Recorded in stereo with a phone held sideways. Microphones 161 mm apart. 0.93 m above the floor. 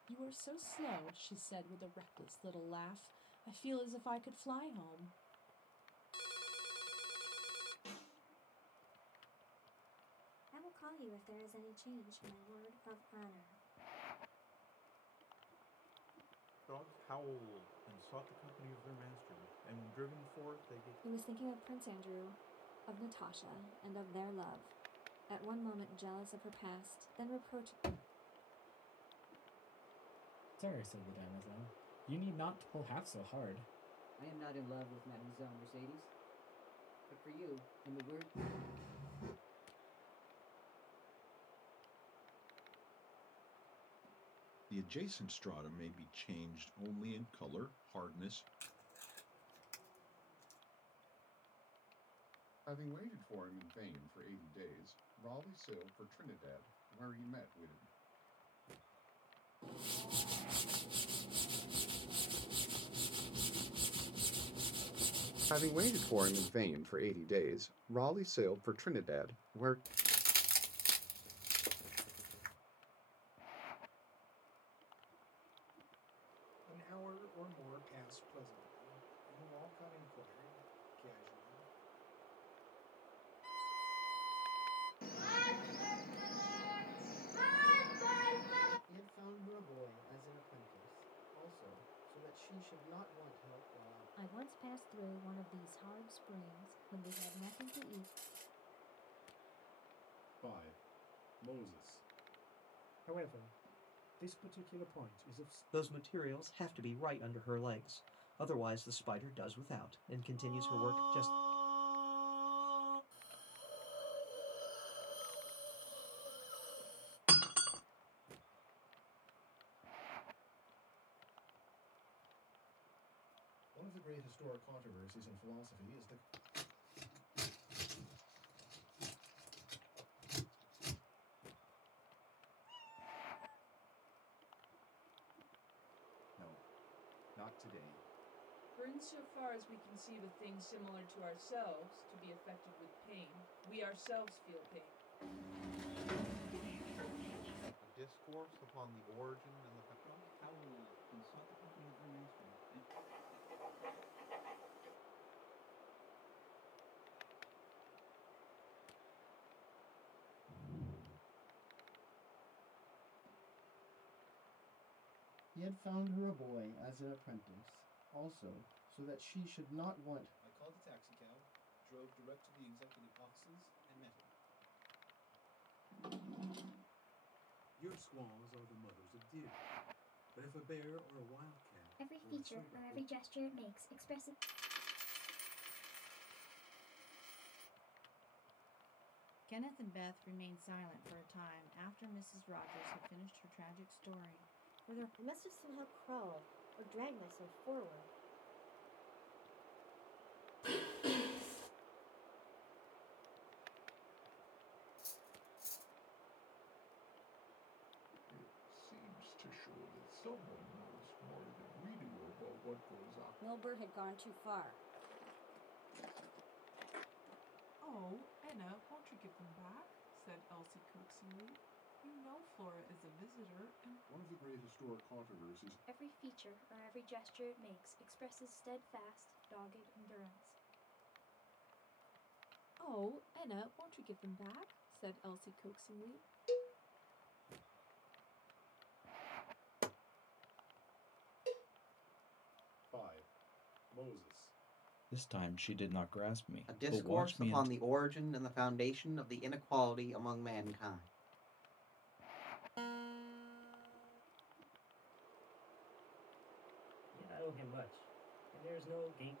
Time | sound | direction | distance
0.1 | a woman speaking | 30° left (ahead or behind) | 0.7 m
6.1 | a ringtone | 30° left (ahead or behind) | 0.5 m
7.8 | a snare drum | 40° left (ahead or behind) | 0.8 m
10.5 | a woman speaking | 20° left (ahead or behind) | 1.2 m
16.7 | a man speaking | 15° left (ahead or behind) | 0.8 m
21.0 | a woman speaking | 30° right (ahead or behind) | 0.6 m
27.8 | a thud | 75° left (ahead or behind) | 1.4 m
30.6 | a man speaking | 50° left (ahead or behind) | 0.8 m
34.2 | a man speaking | 15° left (ahead or behind) | 1.0 m
38.4 | running footsteps | 65° left (ahead or behind) | 1.9 m
44.7 | a man speaking | 5° left (ahead or behind) | 0.6 m
48.6 | tape being pulled | 15° left (ahead or behind) | 0.7 m
52.7 | a man speaking | 25° left (ahead or behind) | 1.2 m
59.6 | a whoosh | 30° right (ahead or behind) | 0.5 m
65.5 | a man speaking | 20° right (ahead or behind) | 0.5 m
69.8 | a crack | 75° right (ahead or behind) | 0.7 m
76.7 | a man speaking | 60° left (ahead or behind) | 1.4 m
83.4 | a violin | 5° right (ahead or behind) | 0.8 m
85.0 | a shout | 70° left (ahead or behind) | 0.7 m
88.9 | a man speaking | 65° left (ahead or behind) | 1.6 m
94.2 | a woman speaking | 30° left (ahead or behind) | 0.5 m
97.0 | cutlery clinking | 60° right (ahead or behind) | 0.6 m
100.4 | a man speaking | 70° left (ahead or behind) | 1.9 m
103.1 | a man speaking | 75° left (ahead or behind) | 1.1 m
105.7 | a man speaking | 35° left (ahead or behind) | 0.8 m
110.4 | singing | 40° right (ahead or behind) | 0.8 m
113.1 | a hiss | 60° left (ahead or behind) | 0.9 m
117.3 | breaking glass | 10° right (ahead or behind) | 0.9 m
123.8 | a man speaking | 70° left (ahead or behind) | 1.7 m
126.3 | scissors | 80° left | 1.6 m
132.7 | a cat meowing | 65° left (ahead or behind) | 1.5 m
136.4 | a man speaking | 20° left (ahead or behind) | 0.7 m
138.8 | a woman speaking | 60° left (ahead or behind) | 1.5 m
145.2 | a sliding door | 5° left (ahead or behind) | 0.7 m
147.8 | a man speaking | 5° right (ahead or behind) | 0.8 m
150.0 | a man speaking | 70° left (ahead or behind) | 1.9 m
152.9 | writing | centre (ahead or behind) | 1.2 m
160.5 | a whoosh | 45° left (ahead or behind) | 1.4 m
165.6 | a man speaking | 60° right (ahead or behind) | 1.1 m
170.4 | a man speaking | 60° left (ahead or behind) | 1.8 m
175.9 | a drawer | 30° right (ahead or behind) | 0.5 m
177.8 | a man speaking | 65° left (ahead or behind) | 1.3 m
182.0 | a woman speaking | 75° left (ahead or behind) | 1.3 m
184.4 | a dropped coin | 5° left (ahead or behind) | 1.1 m
189.5 | a woman speaking | 55° left (ahead or behind) | 0.5 m
195.2 | a woman speaking | 35° right (ahead or behind) | 0.8 m
200.6 | throat clearing | 30° left (ahead or behind) | 1.2 m
205.0 | cutlery clinking | 75° left (ahead or behind) | 0.7 m
208.3 | a man speaking | 70° left (ahead or behind) | 1.8 m
213.4 | a woman speaking | 30° right (ahead or behind) | 0.6 m
214.9 | footsteps | 10° right (ahead or behind) | 1.3 m
217.8 | a woman speaking | 5° left (ahead or behind) | 1.6 m
224.1 | a man speaking | 40° left (ahead or behind) | 1.3 m
225.9 | a woman speaking | 5° left (ahead or behind) | 1.3 m
232.8 | a woman speaking | 30° left (ahead or behind) | 0.6 m
236.5 | a cowbell | 75° left (ahead or behind) | 1.0 m
239.8 | chopping | 65° right (ahead or behind) | 0.7 m
241.5 | a cowbell | 45° right (ahead or behind) | 1.1 m
242.9 | a man speaking | 70° left (ahead or behind) | 1.6 m
245.1 | a man speaking | 40° left (ahead or behind) | 0.5 m
246.7 | a man speaking | 5° left (ahead or behind) | 1.1 m
252.8 | a guitar | 35° right (ahead or behind) | 0.5 m
257.1 | a man speaking | 65° left (ahead or behind) | 1.8 m